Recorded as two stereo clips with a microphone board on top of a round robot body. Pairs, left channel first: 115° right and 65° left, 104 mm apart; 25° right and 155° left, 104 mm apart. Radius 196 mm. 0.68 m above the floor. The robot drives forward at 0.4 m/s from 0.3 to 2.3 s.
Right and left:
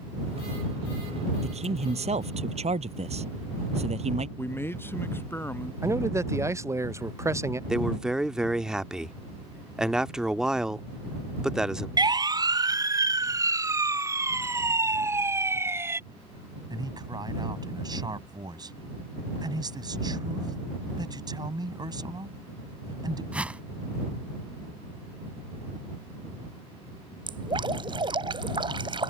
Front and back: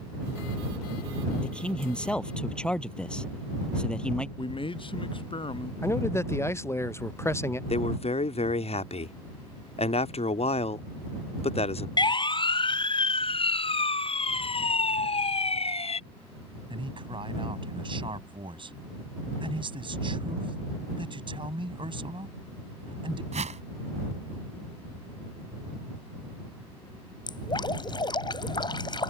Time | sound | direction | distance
1.4 | a man speaking | 60° left | ?
4.4 | a man speaking | 45° right | ?
5.8 | a man speaking | 25° left | ?
7.7 | a man speaking | 15° right | ?
12.0 | a siren | 20° left | ?
16.7 | a man speaking | 115° left | ?
23.3 | a whoosh | 145° left | ?
27.3 | dripping | 25° left | ?